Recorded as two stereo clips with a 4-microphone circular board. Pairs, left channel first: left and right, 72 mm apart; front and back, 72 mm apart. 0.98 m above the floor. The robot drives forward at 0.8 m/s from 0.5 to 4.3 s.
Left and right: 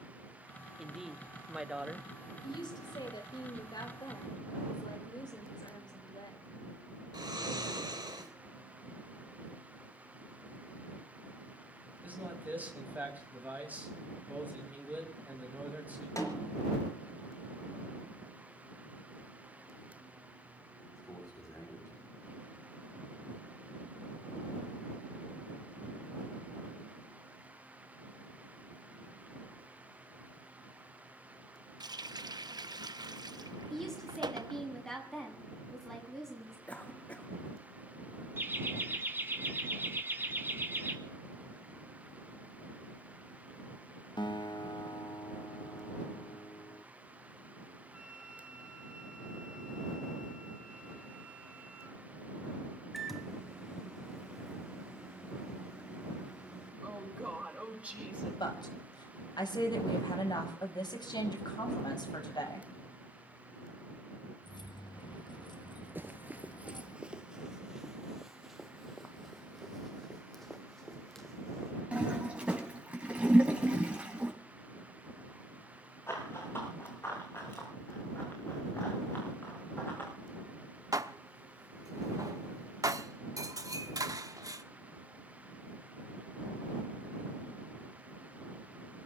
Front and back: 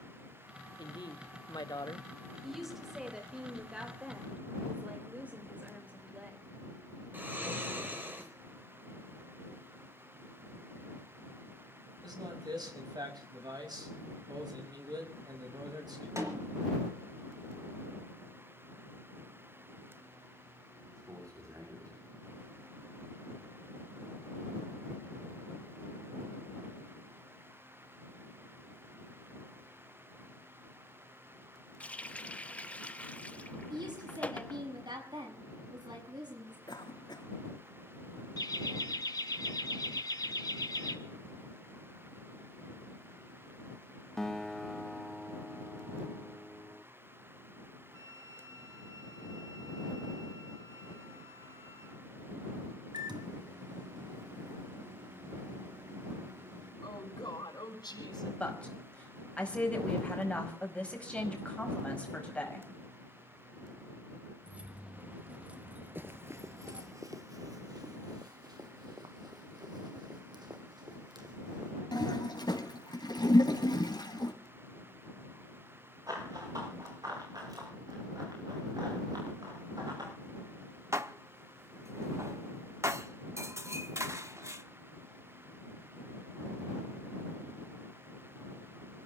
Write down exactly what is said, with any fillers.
Indeed, my daughter. He used to say that being without them was like losing his arms and legs. Is not this, in fact, the vice, both in England and the northern states? Sports with language. He used to say that being without them was like losing his God, oh Jesus. But I say that we have had enough of this exchange of compliments for today.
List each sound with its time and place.
0.8 s a woman speaking: 10° right, 2 m; by 2.3 s 20° right, 1.0 m
2.4 s a woman speaking: 90° left, 4.5 m; by 6.5 s 110° left, 5 m
7.1 s snoring: 115° right, 3.5 m
12.0 s a man speaking: 160° right, 5.5 m
16.2 s a snare drum: 135° left, 4 m
20.9 s a man speaking: 135° left, 8 m
31.8 s a running tap: 70° right, 0.6 m
33.7 s a woman speaking: 175° left, 7.5 m
36.7 s a cough: 20° left, 1.7 m
38.4 s laughter: 30° right, 2.5 m
44.2 s a guitar: 85° left, 0.8 m
47.9 s a flute: 15° right, 6 m
52.9 s a microwave: straight behind, 2.0 m
56.8 s a woman speaking: 20° right, 5.5 m
58.4 s a woman speaking: 75° left, 5 m
64.4 s keys jangling: 105° left, 1.0 m
66.0 s running footsteps: 140° right, 1.2 m; by 71.7 s 170° left, 4 m
71.9 s a toilet flushing: 15° right, 3.5 m
76.1 s running footsteps: 145° left, 9.5 m; by 80.1 s 155° left, 11 m
80.9 s dishes clattering: 130° right, 1.2 m